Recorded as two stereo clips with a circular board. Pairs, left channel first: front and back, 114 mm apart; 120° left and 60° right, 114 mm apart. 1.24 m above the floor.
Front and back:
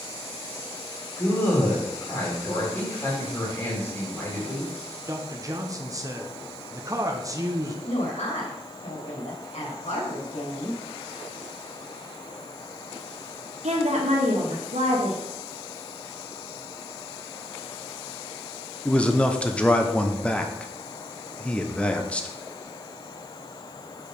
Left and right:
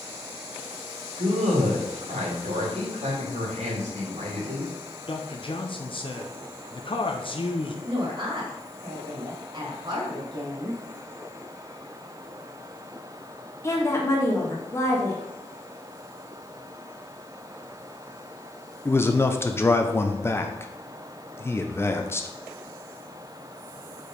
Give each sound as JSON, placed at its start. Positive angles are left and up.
{"t": 1.2, "sound": "a man speaking", "azimuth_deg": -65, "distance_m": 2.5}
{"t": 5.1, "sound": "a man speaking", "azimuth_deg": 130, "distance_m": 0.7}
{"t": 7.8, "sound": "a woman speaking", "azimuth_deg": -10, "distance_m": 2.5}
{"t": 13.6, "sound": "a woman speaking", "azimuth_deg": -175, "distance_m": 1.6}
{"t": 18.9, "sound": "a man speaking", "azimuth_deg": 70, "distance_m": 0.7}